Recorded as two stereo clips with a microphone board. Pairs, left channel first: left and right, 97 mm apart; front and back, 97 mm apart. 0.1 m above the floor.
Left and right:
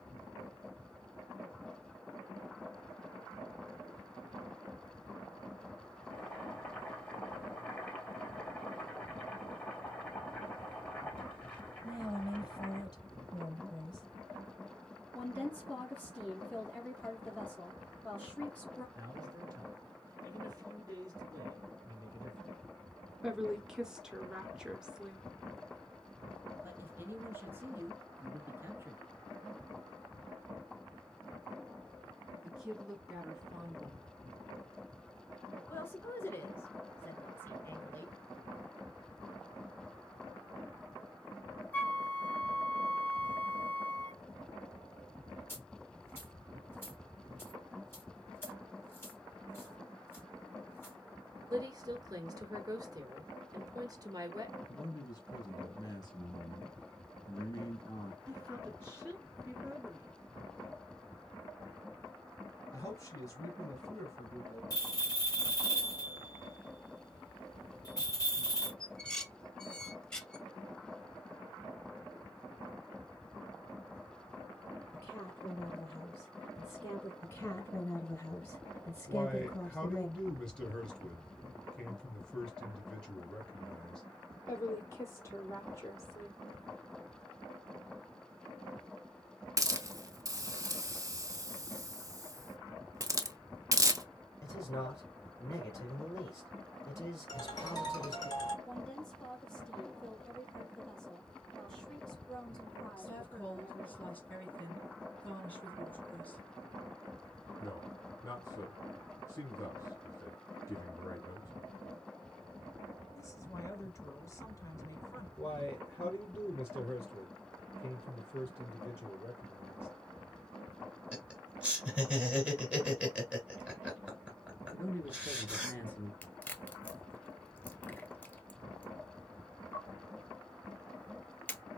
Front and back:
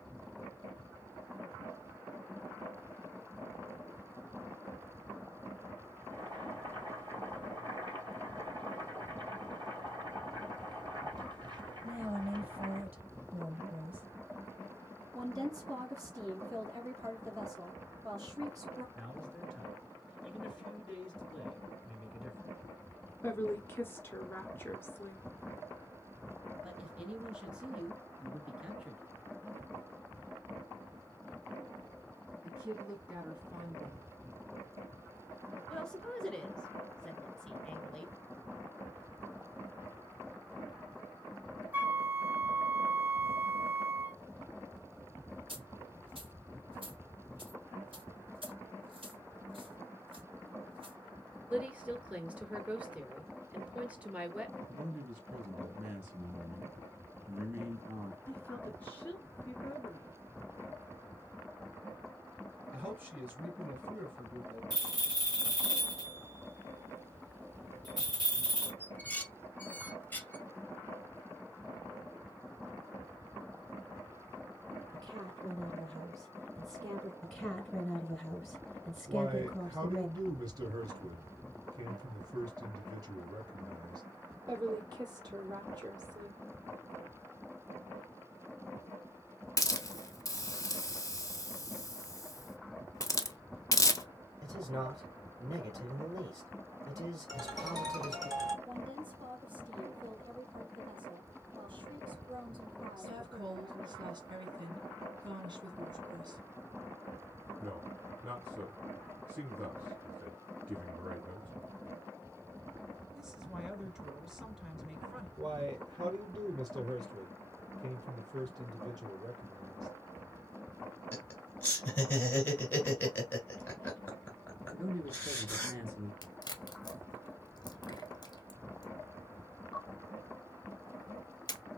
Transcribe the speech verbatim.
One dense fog of steam filled every part of the vessel, while shrieks broke. Now is their time. Even a few days delay may make a difference. Beverly kissed her rapturously. But if anyone should see you, you would be captured. The kid looked at her fondly. Well, suppose it is, said Lindsay angrily. Liddy still clings to her ghost theory and points to my wet... Under this present of Nancy Maloney, and remain on. I felt a chill creep over me. I hope she is reaping a fear for good health. A cat ran out of the house and scampered across the ring. Why, how do you do, Mister Hurstwood? Came from the first individual recognized. Beverly kissed her rapturously. It is not negative in the least. It is as positive as... One dense fog of steam filled every part of the vessel, while shrieks, groans, and cries... Staff cold, sliced very thin, garnished with watercress. No, not so. Sing thus, instead of giving the right notes. This is why other drovers sometimes make fun. Why, how do you do, Mister Hurstwood? Came from the first individual recognized. Nobody was present but Nancy.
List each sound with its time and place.
6.0 s boiling: 155° left, 3 m
11.8 s a woman speaking: 115° left, 3 m
15.1 s a woman speaking: 155° left, 2.5 m
18.9 s a man speaking: 95° right, 2.0 m
23.2 s a woman speaking: 20° right, 1.1 m
26.6 s a woman speaking: 115° right, 1.2 m
32.4 s a woman speaking: 165° right, 1.6 m
35.7 s a woman speaking: 70° left, 1.1 m
41.7 s a flute: 135° left, 0.8 m
45.5 s a dropped coin: 155° left, 2.5 m
51.5 s a woman speaking: 110° right, 1.5 m
54.7 s a man speaking: 120° left, 2.5 m
58.3 s a woman speaking: 45° right, 1.1 m
62.7 s a man speaking: 120° left, 2 m
64.7 s a bell: 140° left, 2 m
68.8 s dishes clattering: 25° left, 0.8 m
74.9 s a woman speaking: 140° left, 3 m
77.2 s a woman speaking: 85° left, 1.6 m
79.1 s a man speaking: 165° left, 2.5 m
84.5 s a woman speaking: 145° left, 2.5 m
89.6 s a hiss: 45° right, 0.7 m
94.4 s a man speaking: 140° left, 3 m
97.3 s a ringtone: 135° left, 2 m
98.7 s a woman speaking: 170° left, 2.5 m
103.0 s a woman speaking: 155° left, 3.5 m
107.6 s a man speaking: 120° left, 1.6 m
113.2 s a woman speaking: 100° left, 1.3 m
115.4 s a man speaking: 145° left, 3 m
121.1 s laughter: 30° right, 1.8 m
124.7 s a man speaking: 145° left, 1.6 m
126.2 s a crack: 20° left, 0.9 m